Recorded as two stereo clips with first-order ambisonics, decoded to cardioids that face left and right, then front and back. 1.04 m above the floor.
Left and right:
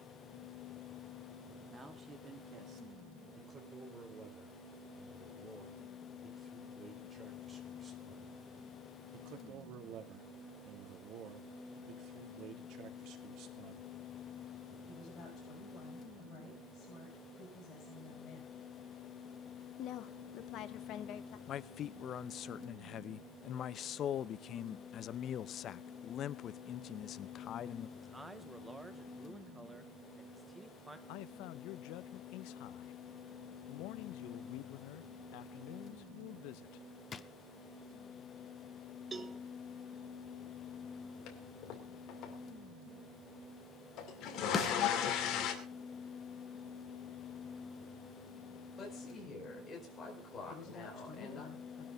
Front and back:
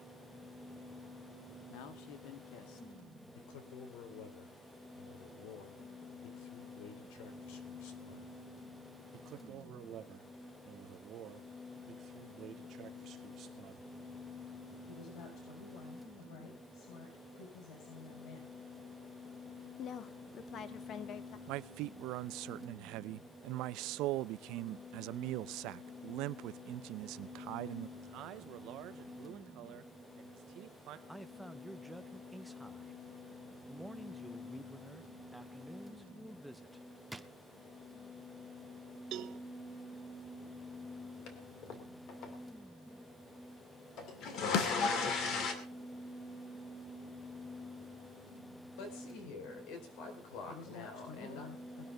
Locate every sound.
1.7 s a man speaking: 10° right, 1.8 m; by 2.9 s 40° right, 2 m
3.4 s a man speaking: 15° right, 3.5 m
9.1 s a man speaking: 125° right, 2.5 m
14.9 s a woman speaking: 25° left, 7 m
19.8 s a woman speaking: 50° left, 1.0 m
21.5 s a man speaking: 145° left, 0.5 m
28.0 s a man speaking: 170° right, 1.1 m
31.1 s a man speaking: 90° left, 0.6 m
37.1 s a drawer: 100° left, 0.6 m
39.1 s a cowbell: 160° right, 0.8 m
41.3 s a toilet flushing: 45° left, 2.5 m
44.5 s a snare drum: 20° left, 1.5 m
48.8 s a woman speaking: 25° left, 5 m
50.5 s a woman speaking: 25° left, 5 m